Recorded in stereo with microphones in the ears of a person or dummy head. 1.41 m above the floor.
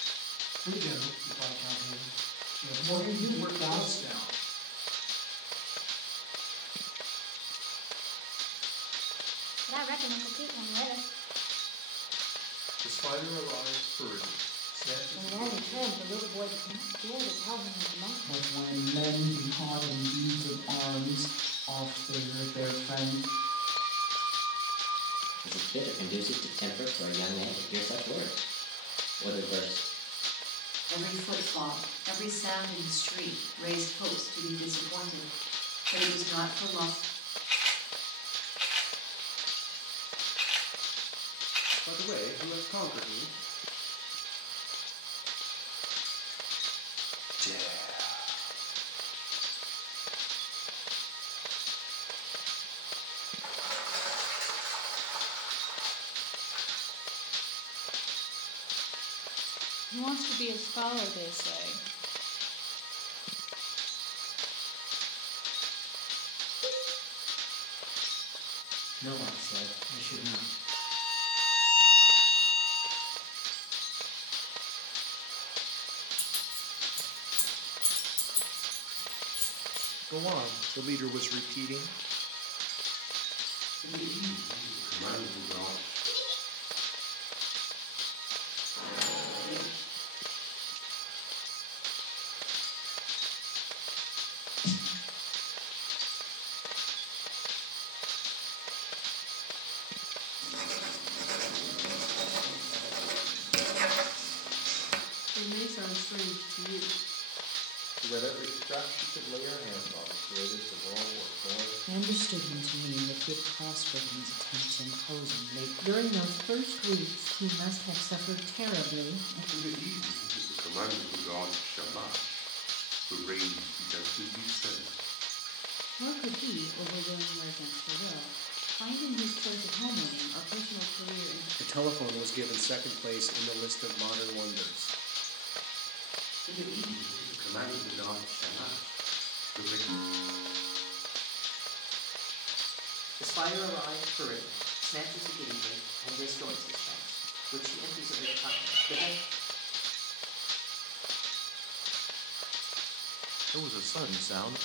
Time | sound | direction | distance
0.7 | a man speaking | 30° left (ahead or behind) | 2.5 m
2.9 | a woman speaking | 85° left | 2.5 m
9.7 | a woman speaking | 70° right (ahead or behind) | 0.8 m
12.8 | a man speaking | 30° left (ahead or behind) | 1.3 m
15.2 | a woman speaking | 20° right (ahead or behind) | 1.7 m
18.2 | a woman speaking | 30° left (ahead or behind) | 2.5 m
23.3 | a flute | 15° right (ahead or behind) | 0.8 m
25.4 | a man speaking | 15° left (ahead or behind) | 1.5 m
30.9 | a woman speaking | 85° left | 3 m
35.9 | a camera shutter | 10° right (ahead or behind) | 1.2 m
41.9 | a man speaking | 60° left (ahead or behind) | 0.7 m
47.4 | whispering | 55° left (ahead or behind) | 2 m
53.4 | crushing | 20° right (ahead or behind) | 1.9 m
59.9 | a woman speaking | 20° left (ahead or behind) | 0.6 m
66.6 | a cowbell | 45° right (ahead or behind) | 1.2 m
69.0 | a man speaking | 85° left | 3.5 m
70.7 | a violin | 5° left (ahead or behind) | 1.1 m
76.2 | keys jangling | 75° left (ahead or behind) | 4 m
80.1 | a man speaking | 50° right (ahead or behind) | 0.6 m
83.8 | a man speaking | 80° left | 2.5 m
86.0 | a giggle | 65° left (ahead or behind) | 1.6 m
88.8 | a microwave | 70° left (ahead or behind) | 0.8 m
94.6 | a snare drum | 50° left (ahead or behind) | 0.8 m
100.4 | writing | 55° right (ahead or behind) | 0.5 m
105.3 | a woman speaking | 55° left (ahead or behind) | 1.4 m
108.0 | a man speaking | 15° left (ahead or behind) | 1.5 m
111.9 | a woman speaking | 30° right (ahead or behind) | 0.9 m
115.8 | a woman speaking | 65° right (ahead or behind) | 0.6 m
119.5 | a man speaking | 5° right (ahead or behind) | 1.4 m
126.0 | a woman speaking | 75° left (ahead or behind) | 0.7 m
131.6 | a man speaking | 40° right (ahead or behind) | 0.6 m
136.5 | a man speaking | 85° left | 3 m
139.9 | a piano | 60° right (ahead or behind) | 1.3 m
143.2 | a man speaking | 5° right (ahead or behind) | 1.3 m
148.2 | laughter | 40° left (ahead or behind) | 3.5 m
153.5 | a man speaking | 65° right (ahead or behind) | 0.5 m